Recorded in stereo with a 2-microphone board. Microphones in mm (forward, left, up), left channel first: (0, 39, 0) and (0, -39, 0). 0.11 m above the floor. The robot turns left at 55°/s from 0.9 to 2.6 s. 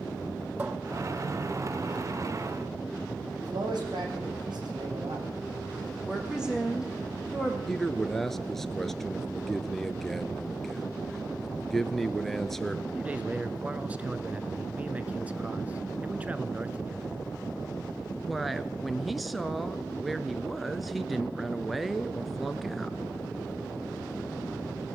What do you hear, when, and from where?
0.6 s a cupboard door: 25° right (ahead or behind), 2.5 m
3.4 s a man speaking: 70° right (ahead or behind), 7.5 m
6.0 s a woman speaking: 10° right (ahead or behind), 6.5 m
7.7 s a man speaking: 5° left (ahead or behind), 1.5 m
12.9 s a man speaking: 20° right (ahead or behind), 1.1 m
18.3 s a woman speaking: centre (ahead or behind), 1.3 m